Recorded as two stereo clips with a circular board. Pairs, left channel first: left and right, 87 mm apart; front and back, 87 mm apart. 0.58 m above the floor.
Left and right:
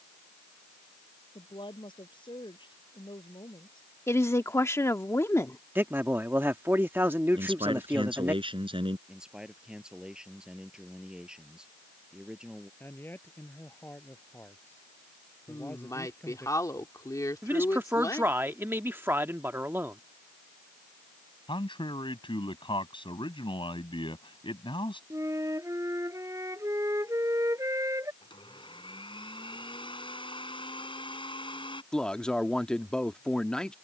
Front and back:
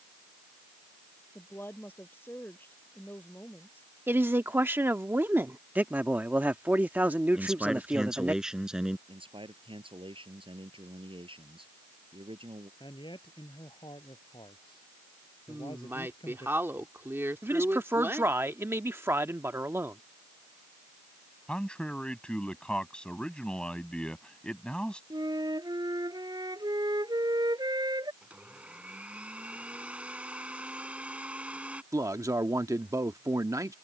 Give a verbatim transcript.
The blood must have surged in those moments. It is a question of women. Dick, my boy, we'll have forty thousand new troops on the field at the next... And in, in spite of cancellations and interlineations, the original... And yet, in her heart of hearts, mm, might be hollow, clear through its If it is preferred dry, it may be fried in butter alone. Contrary to Lecoq's original idea, it now... Slugs are wanted both for night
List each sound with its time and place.
1.4 s a woman speaking: 65° left
4.1 s a woman speaking: 130° left
5.8 s a man speaking: 130° right
7.3 s a man speaking: 100° right
9.1 s a man speaking: 170° right
12.8 s a man speaking: 25° left
15.5 s a woman speaking: 125° left
17.4 s a man speaking: 140° right
21.5 s a man speaking: 80° left
25.1 s a flute: 145° right
28.2 s a blender: 105° left
31.9 s a man speaking: 165° left